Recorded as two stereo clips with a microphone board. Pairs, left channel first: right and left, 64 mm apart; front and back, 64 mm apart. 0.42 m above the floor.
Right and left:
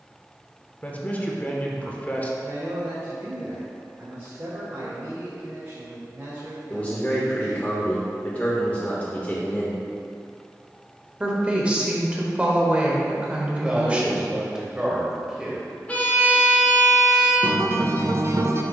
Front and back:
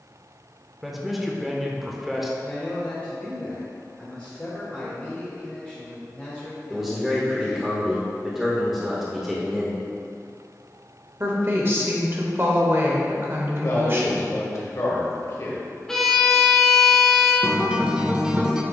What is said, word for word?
That's Mister Benyon professed. And I know that to do that, I must sever my immediate connection with Nazareth It was a very pretty comedy, but Durden was not to be taken in. Her face seemed to fall away in a kind of emotion. Well, it was left to guard the kid.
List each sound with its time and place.
0.8 s a man speaking: 95° right, 0.9 m
2.4 s a man speaking: 60° left, 1.9 m
6.7 s a man speaking: 105° right, 1.1 m
11.2 s a woman speaking: 155° left, 1.3 m
13.6 s a man speaking: 15° left, 1.5 m
15.9 s a violin: 75° right, 1.4 m
17.4 s a guitar: 110° left, 0.6 m